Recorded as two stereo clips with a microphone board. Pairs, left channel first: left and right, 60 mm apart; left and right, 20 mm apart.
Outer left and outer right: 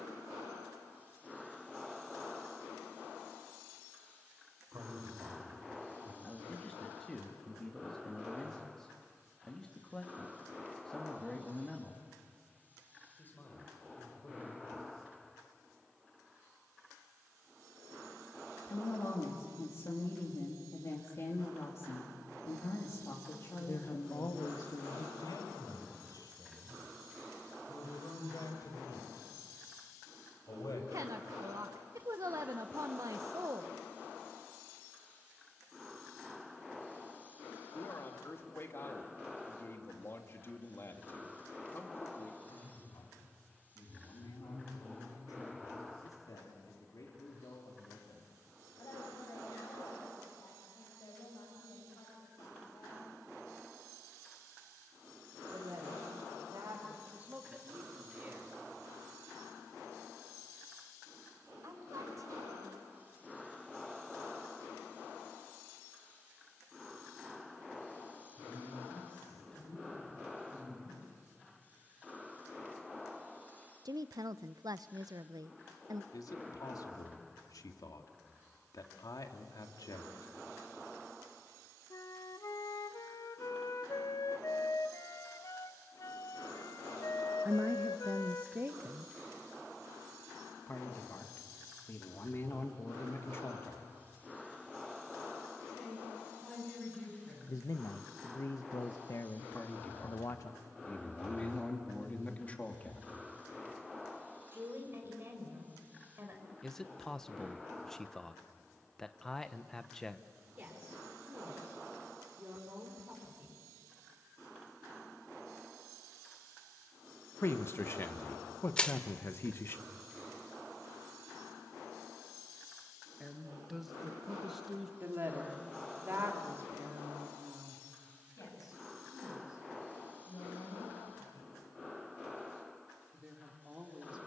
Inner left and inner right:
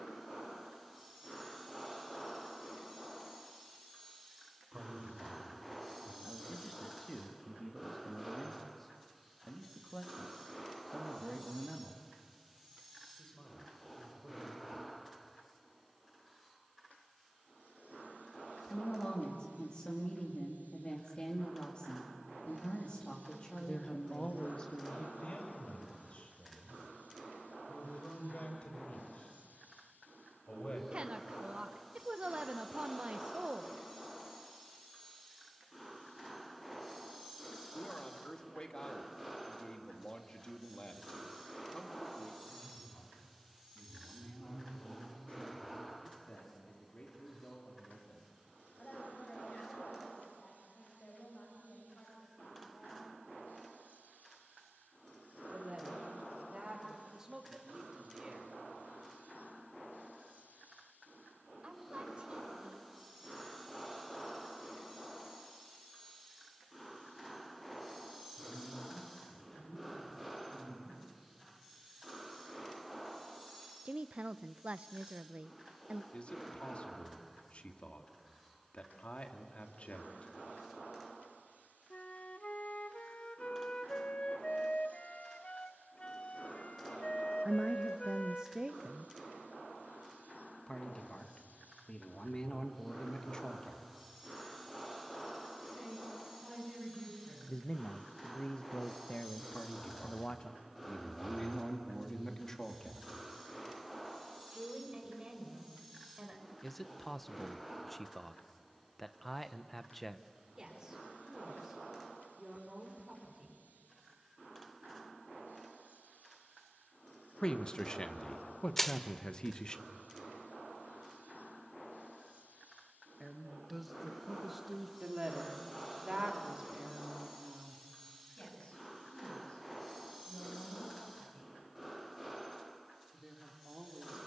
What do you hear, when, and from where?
4.7 s a man speaking: 60° right (ahead or behind), 5 m
6.2 s a man speaking: 10° left (ahead or behind), 1.6 m
13.2 s a man speaking: 30° left (ahead or behind), 4 m
18.7 s a woman speaking: 55° left (ahead or behind), 3 m
23.6 s a woman speaking: 60° left (ahead or behind), 1.5 m
25.1 s a man speaking: 75° left (ahead or behind), 7.5 m
30.9 s a woman speaking: 60° right (ahead or behind), 0.8 m
37.7 s a man speaking: 40° left (ahead or behind), 2.5 m
42.5 s a man speaking: 85° left, 8.5 m
46.0 s a man speaking: 85° left, 3.5 m
48.8 s a woman speaking: 90° left, 6.5 m
55.5 s a woman speaking: 70° right (ahead or behind), 5 m
57.0 s a man speaking: 25° right (ahead or behind), 3 m
61.6 s a woman speaking: 65° right (ahead or behind), 4.5 m
68.3 s a woman speaking: 20° left (ahead or behind), 9.5 m
73.8 s a woman speaking: 85° right, 0.7 m
76.1 s a man speaking: 85° left, 2 m
81.9 s a flute: 65° left (ahead or behind), 1.2 m
87.5 s a woman speaking: 35° right (ahead or behind), 0.7 m
90.7 s a man speaking: 40° left (ahead or behind), 1.9 m
95.7 s a woman speaking: 10° left (ahead or behind), 8.5 m
97.5 s a man speaking: 60° left (ahead or behind), 0.8 m
99.5 s a man speaking: 25° left (ahead or behind), 3 m
104.5 s a woman speaking: 40° right (ahead or behind), 5.5 m
106.6 s a man speaking: 10° left (ahead or behind), 1.1 m
110.6 s a woman speaking: 25° right (ahead or behind), 4 m
117.4 s a man speaking: 40° left (ahead or behind), 1.1 m
118.8 s crushing: 15° left (ahead or behind), 1.2 m
123.2 s a man speaking: 5° right (ahead or behind), 1.7 m
125.0 s a woman speaking: 40° right (ahead or behind), 2.5 m
128.4 s a woman speaking: 60° left (ahead or behind), 8 m
133.1 s a woman speaking: 15° right (ahead or behind), 3 m